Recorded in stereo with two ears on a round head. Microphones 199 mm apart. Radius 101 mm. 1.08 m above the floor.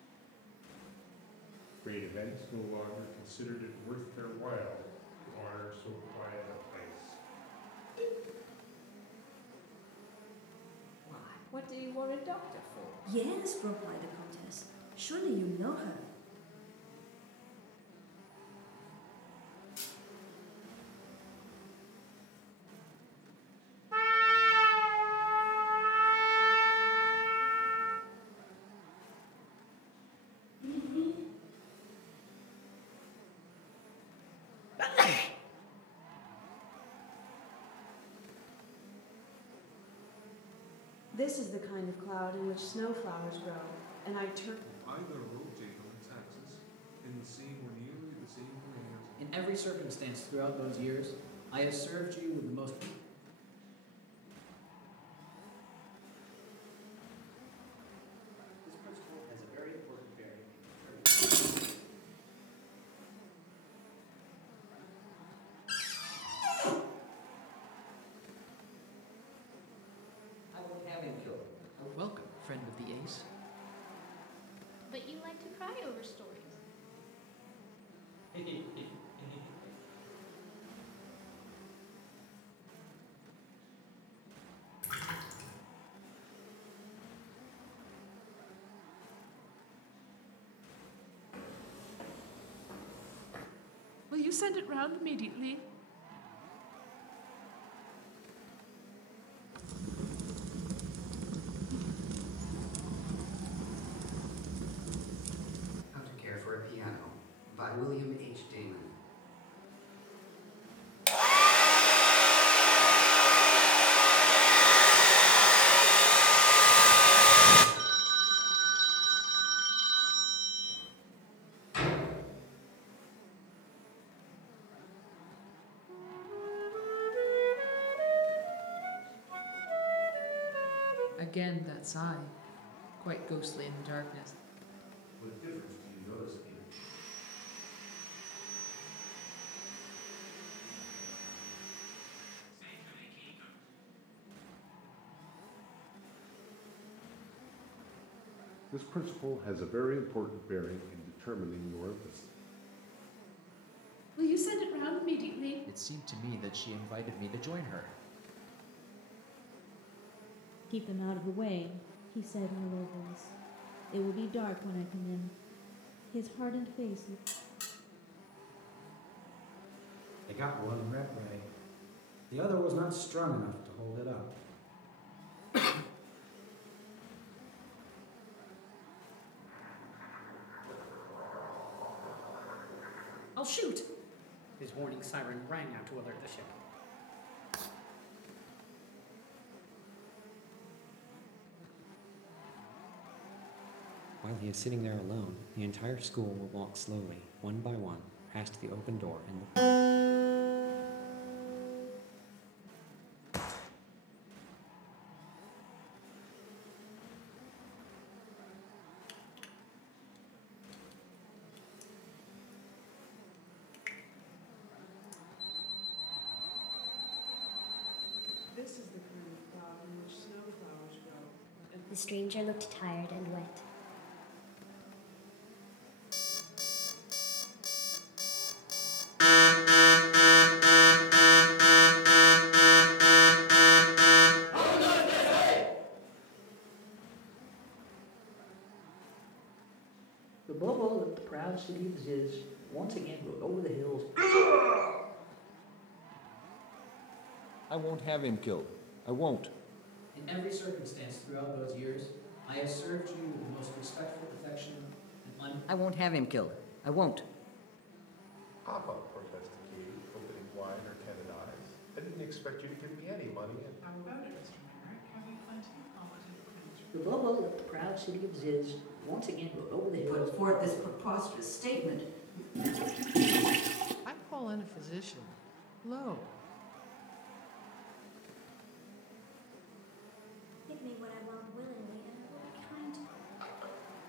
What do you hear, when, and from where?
1.9 s a man speaking: 15° left (ahead or behind), 1.0 m; by 7.2 s 75° left (ahead or behind), 4 m
8.0 s a cowbell: 60° left (ahead or behind), 3.5 m
11.1 s a man speaking: 20° left (ahead or behind), 1.8 m
13.1 s a woman speaking: 50° right (ahead or behind), 1.7 m
19.8 s a camera shutter: 65° left (ahead or behind), 6.5 m
23.9 s a trumpet: 15° right (ahead or behind), 1.9 m
30.6 s a child speaking: 60° left (ahead or behind), 3.5 m
34.8 s a sneeze: 45° left (ahead or behind), 0.7 m
41.1 s a woman speaking: 15° left (ahead or behind), 2.0 m
44.6 s a man speaking: 60° right (ahead or behind), 1.6 m
49.2 s a man speaking: 80° right, 2.5 m
52.8 s a snare drum: 50° left (ahead or behind), 3 m
58.6 s a man speaking: 35° right (ahead or behind), 3 m
61.0 s breaking glass: 20° right (ahead or behind), 0.9 m
65.7 s a cupboard door: 50° left (ahead or behind), 3 m
70.5 s a man speaking: 80° left, 5 m
72.0 s a woman speaking: 55° right (ahead or behind), 1.1 m
74.9 s a woman speaking: 5° left (ahead or behind), 1.5 m
78.2 s laughter: 65° left (ahead or behind), 5 m
84.8 s a splash: 85° left, 2.5 m
91.3 s footsteps: 40° left (ahead or behind), 2 m; by 93.5 s 5° left (ahead or behind), 2 m
94.1 s a woman speaking: 70° right (ahead or behind), 0.7 m
99.5 s a crack: 60° right (ahead or behind), 0.6 m
105.9 s a man speaking: 80° left, 4 m
111.1 s a hair dryer: 5° left (ahead or behind), 0.7 m
117.8 s a phone ringing: 35° right (ahead or behind), 1.2 m
121.7 s a door slam: 80° left, 6 m
125.9 s a flute: 25° right (ahead or behind), 0.8 m
131.2 s a woman speaking: 55° left (ahead or behind), 1.0 m
135.2 s a man speaking: 75° left (ahead or behind), 4.5 m
136.7 s sawing: 55° right (ahead or behind), 2.5 m
142.5 s whispering: 85° left, 5 m
148.7 s a man speaking: 5° right (ahead or behind), 0.7 m
154.2 s a woman speaking: 45° left (ahead or behind), 2 m
155.7 s a man speaking: 20° right (ahead or behind), 0.8 m
160.7 s a woman speaking: 25° left (ahead or behind), 0.5 m
167.3 s a buzzer: 70° left (ahead or behind), 6 m
170.3 s a man speaking: 60° right (ahead or behind), 3 m
175.5 s a cough: 65° left (ahead or behind), 0.6 m
179.4 s boiling: 85° left, 6.5 m
183.4 s a man speaking: 40° left (ahead or behind), 1.3 m
187.5 s writing: 55° right (ahead or behind), 1.0 m
194.2 s a man speaking: 30° right (ahead or behind), 0.7 m
199.6 s a guitar: 40° right (ahead or behind), 2.5 m
203.3 s a gunshot: 15° left (ahead or behind), 0.5 m
209.1 s crushing: 50° left (ahead or behind), 1.0 m
215.4 s an alarm clock: 85° left, 4.5 m
218.5 s a woman speaking: 35° left (ahead or behind), 2 m
221.9 s a woman speaking: 30° left (ahead or behind), 0.9 m
226.1 s an alarm clock: 20° left (ahead or behind), 0.6 m
229.2 s an alarm: 65° left (ahead or behind), 4 m
234.5 s a shout: 80° left, 3.5 m
240.5 s a man speaking: 15° left (ahead or behind), 1.7 m
244.2 s a scream: 75° right (ahead or behind), 2 m
247.7 s a man speaking: 25° left (ahead or behind), 0.6 m
250.1 s a man speaking: 75° left (ahead or behind), 5.5 m
255.7 s a man speaking: 50° left (ahead or behind), 0.5 m
258.6 s a man speaking: 25° left (ahead or behind), 1.9 m
263.8 s a woman speaking: 80° left, 6 m
266.9 s a man speaking: 45° right (ahead or behind), 1.8 m
269.9 s a woman speaking: 80° left, 7 m
272.6 s a toilet flushing: 35° right (ahead or behind), 0.9 m
274.1 s a woman speaking: centre (ahead or behind), 0.9 m
280.7 s a woman speaking: 60° right (ahead or behind), 3 m
283.1 s crushing: 70° left (ahead or behind), 6 m